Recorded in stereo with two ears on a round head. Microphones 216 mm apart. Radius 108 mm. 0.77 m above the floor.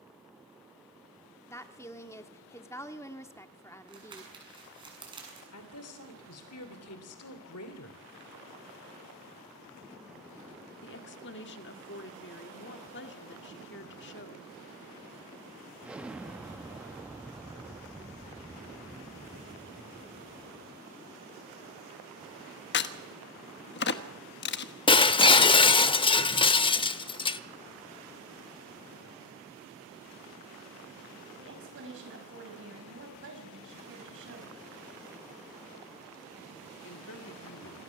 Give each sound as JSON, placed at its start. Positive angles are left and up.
{"t": 1.5, "sound": "a woman speaking", "side_deg": 10, "distance_m": 1.5}
{"t": 3.9, "sound": "crumpling", "side_deg": -20, "distance_m": 7.0}
{"t": 5.5, "sound": "a woman speaking", "side_deg": 70, "distance_m": 3.0}
{"t": 10.8, "sound": "a woman speaking", "side_deg": 50, "distance_m": 1.8}
{"t": 15.8, "sound": "an explosion", "side_deg": -5, "distance_m": 0.6}
{"t": 22.7, "sound": "a crack", "side_deg": 45, "distance_m": 1.2}
{"t": 24.9, "sound": "breaking glass", "side_deg": 20, "distance_m": 0.7}
{"t": 31.4, "sound": "a woman speaking", "side_deg": -55, "distance_m": 6.0}
{"t": 36.9, "sound": "a man speaking", "side_deg": 60, "distance_m": 1.8}